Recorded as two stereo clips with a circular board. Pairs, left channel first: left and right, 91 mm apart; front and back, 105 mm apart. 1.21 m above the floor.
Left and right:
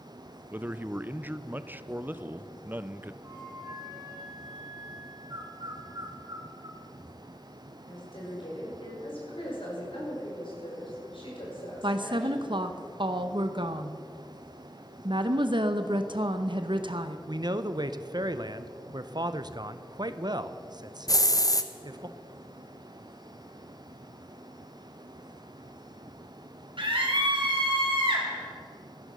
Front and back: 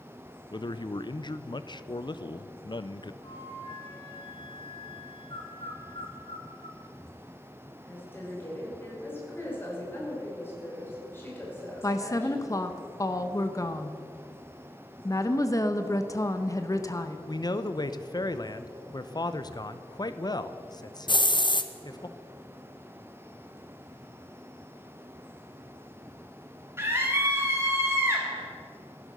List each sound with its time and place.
0.5 s a man speaking: 25° right, 0.6 m
3.2 s a flute: 40° right, 2.5 m
5.3 s a bird: 35° right, 1.4 m
7.9 s a woman speaking: 70° left, 5.5 m
11.8 s a woman speaking: 55° right, 0.8 m
17.3 s a man speaking: 50° right, 0.7 m
21.1 s a hiss: 40° left, 0.7 m
26.8 s a scream: 115° right, 3.5 m